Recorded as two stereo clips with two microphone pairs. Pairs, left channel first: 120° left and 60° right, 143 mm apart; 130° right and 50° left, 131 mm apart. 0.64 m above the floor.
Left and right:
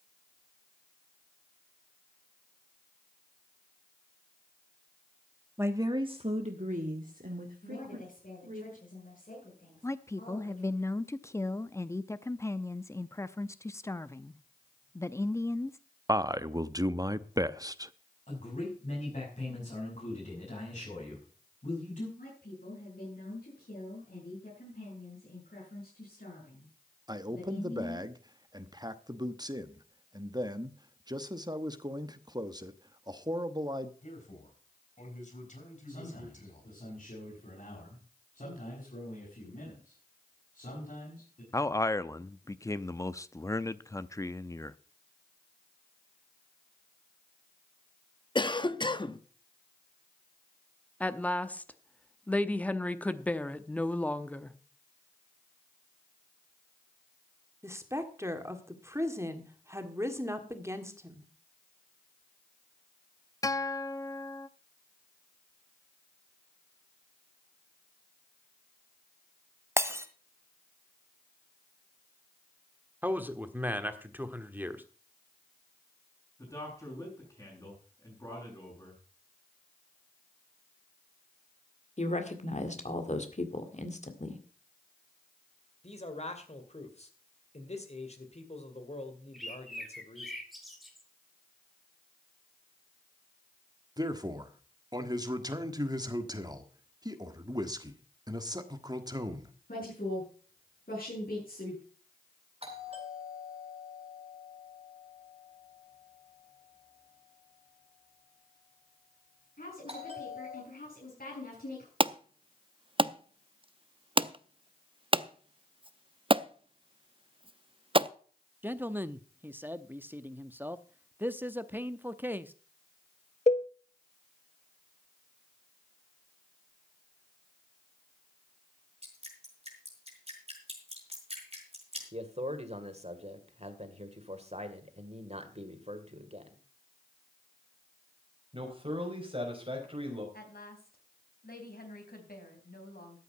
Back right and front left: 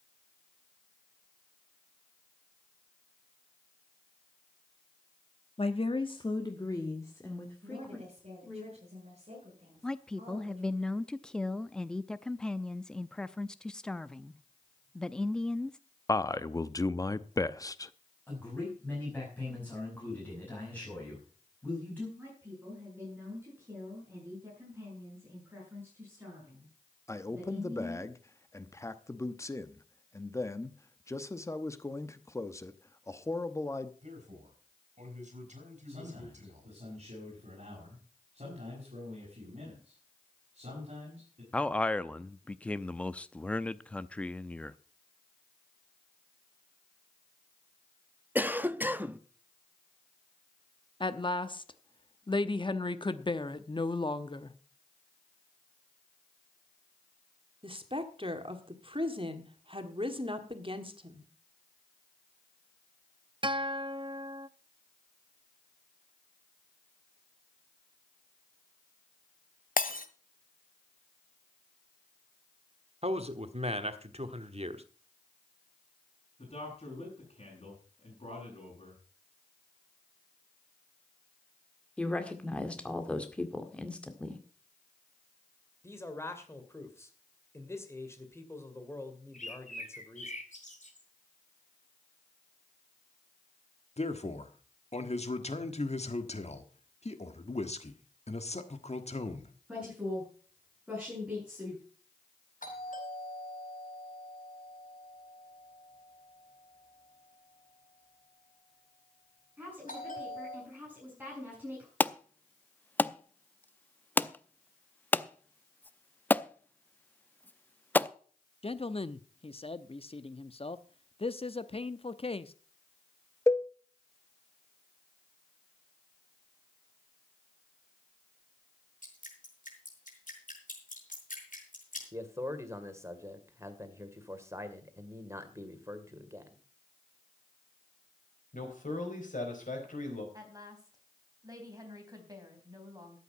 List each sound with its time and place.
5.6 s a woman speaking: 130° right, 1.0 m; by 8.6 s 50° right, 2.5 m
7.6 s a woman speaking: 90° left, 7 m
9.8 s a woman speaking: 165° left, 0.5 m
16.1 s a man speaking: 95° right, 0.6 m
18.3 s a man speaking: 155° left, 5.5 m
22.2 s a woman speaking: 125° left, 6.5 m
27.1 s a man speaking: 85° right, 0.9 m
34.0 s a man speaking: 85° left, 6 m
35.9 s a man speaking: 90° left, 5.5 m
41.5 s a man speaking: 170° left, 0.6 m
48.4 s a cough: 120° left, 0.6 m
51.0 s a woman speaking: 160° right, 0.8 m
57.6 s a woman speaking: 5° left, 1.7 m
63.4 s a guitar: 65° left, 0.6 m
69.8 s breaking glass: 130° right, 1.1 m
73.0 s a man speaking: 15° left, 1.3 m
76.4 s a man speaking: 170° right, 5.5 m
82.0 s a woman speaking: 150° left, 1.9 m
85.8 s a man speaking: 160° left, 2.5 m
89.3 s a bird: 150° right, 2.5 m
94.0 s a man speaking: 115° right, 1.5 m
99.7 s a woman speaking: 135° left, 7 m
102.6 s a doorbell: 110° right, 5 m
109.6 s a woman speaking: 130° left, 7.5 m
112.0 s an alarm: 65° right, 0.5 m
118.6 s a man speaking: 130° right, 0.7 m
123.5 s a cowbell: 165° left, 0.5 m
129.0 s dripping: 110° right, 5 m
132.1 s a man speaking: 20° right, 2.0 m
138.5 s a man speaking: 115° right, 4.5 m
140.3 s a woman speaking: 115° left, 3.5 m